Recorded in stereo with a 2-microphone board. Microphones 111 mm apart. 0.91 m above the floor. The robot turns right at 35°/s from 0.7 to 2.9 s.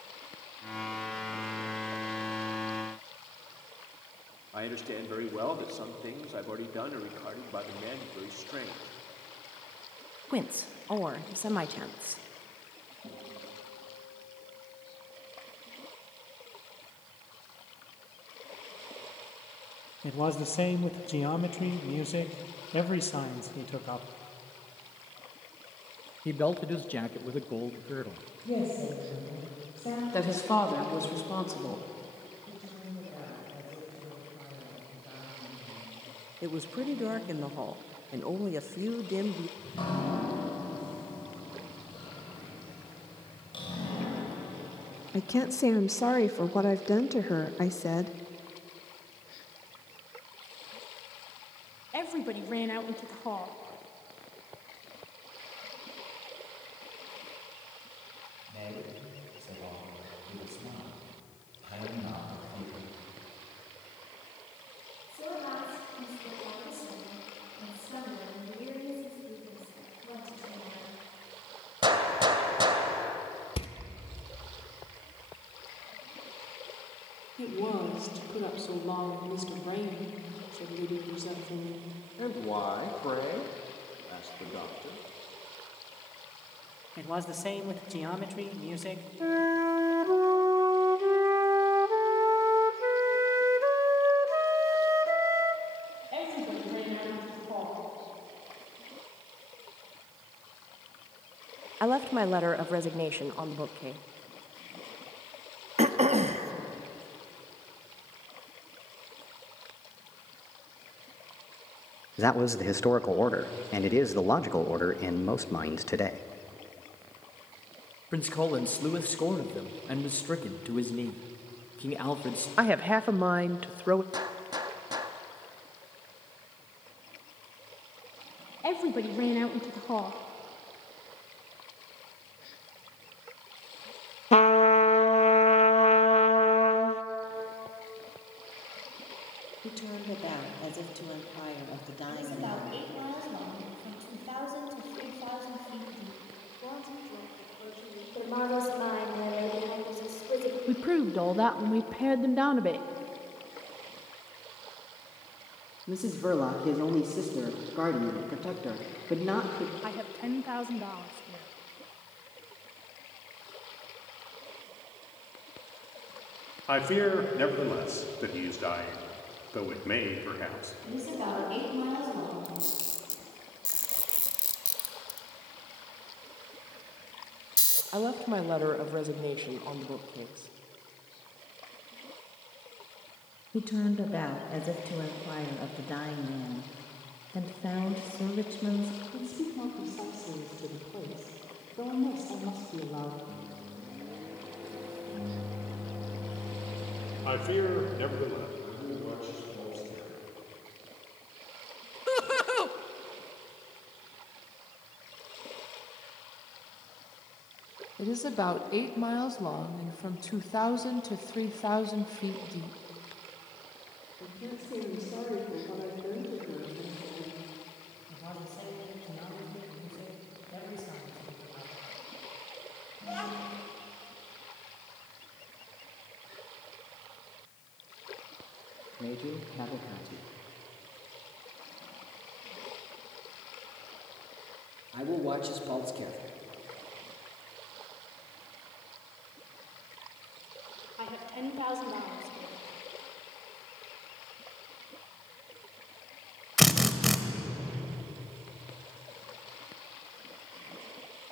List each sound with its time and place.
4.5 s a man speaking: 35° right (ahead or behind), 1.6 m
10.3 s a woman speaking: 15° right (ahead or behind), 0.8 m
13.0 s a guitar: 55° right (ahead or behind), 6 m
20.0 s a man speaking: 65° left (ahead or behind), 0.9 m
26.2 s a man speaking: 15° left (ahead or behind), 0.7 m
28.4 s a woman speaking: 60° left (ahead or behind), 3.5 m
30.1 s a woman speaking: 25° left (ahead or behind), 1.9 m
32.5 s a woman speaking: centre (ahead or behind), 5.5 m
36.4 s a woman speaking: 25° right (ahead or behind), 0.7 m
39.6 s dripping: 50° left (ahead or behind), 4.5 m
45.1 s a woman speaking: 30° left (ahead or behind), 0.6 m
51.9 s a woman speaking: 20° left (ahead or behind), 1.3 m
58.5 s a man speaking: 80° right, 6 m
65.1 s a woman speaking: 60° left (ahead or behind), 9.5 m
71.8 s a gunshot: 45° right (ahead or behind), 2.5 m
73.6 s a door slam: 60° left (ahead or behind), 2 m
77.4 s a woman speaking: 65° left (ahead or behind), 3 m
82.2 s a man speaking: 55° left (ahead or behind), 1.7 m
87.0 s a man speaking: centre (ahead or behind), 1.5 m
89.2 s a flute: 25° right (ahead or behind), 0.7 m
96.1 s a woman speaking: 75° right (ahead or behind), 5 m
101.8 s a woman speaking: 20° right (ahead or behind), 0.6 m
105.8 s throat clearing: 85° right, 0.8 m
112.2 s a man speaking: 25° left (ahead or behind), 0.7 m
118.1 s a man speaking: 15° left (ahead or behind), 1.2 m
122.6 s a woman speaking: 15° right (ahead or behind), 0.6 m
124.1 s a gunshot: 40° right (ahead or behind), 1.0 m
128.6 s a woman speaking: 25° left (ahead or behind), 0.9 m
134.3 s a trumpet: 80° left, 0.5 m
139.6 s a woman speaking: 60° left (ahead or behind), 2 m
142.1 s a woman speaking: 75° right (ahead or behind), 4.5 m
146.6 s a woman speaking: 75° left (ahead or behind), 3.5 m
148.2 s a woman speaking: 80° left, 4 m
150.7 s a woman speaking: 10° right (ahead or behind), 0.8 m
155.9 s a man speaking: 5° right (ahead or behind), 1.5 m
159.8 s a woman speaking: 20° right (ahead or behind), 1.0 m
166.7 s a man speaking: 25° left (ahead or behind), 2.5 m
170.8 s a woman speaking: 75° right (ahead or behind), 9 m
172.4 s a camera shutter: 35° left (ahead or behind), 1.3 m
177.9 s a woman speaking: 45° right (ahead or behind), 0.9 m
183.5 s a woman speaking: 15° left (ahead or behind), 1.4 m
189.0 s a woman speaking: 35° left (ahead or behind), 2.5 m
193.3 s a microwave: 20° right (ahead or behind), 0.8 m
197.2 s a man speaking: 60° left (ahead or behind), 2 m
198.6 s a man speaking: 75° left (ahead or behind), 9.5 m
202.1 s laughter: 5° left (ahead or behind), 1.0 m
208.0 s a woman speaking: 35° left (ahead or behind), 1.1 m
214.2 s a woman speaking: 30° left (ahead or behind), 3 m
218.1 s a man speaking: 40° left (ahead or behind), 5.5 m
223.0 s a child speaking: 10° left (ahead or behind), 3.5 m
229.0 s a man speaking: 40° left (ahead or behind), 1.4 m
234.9 s a man speaking: 55° right (ahead or behind), 2 m
241.0 s a woman speaking: 75° right (ahead or behind), 2.5 m
246.6 s a drill: centre (ahead or behind), 1.6 m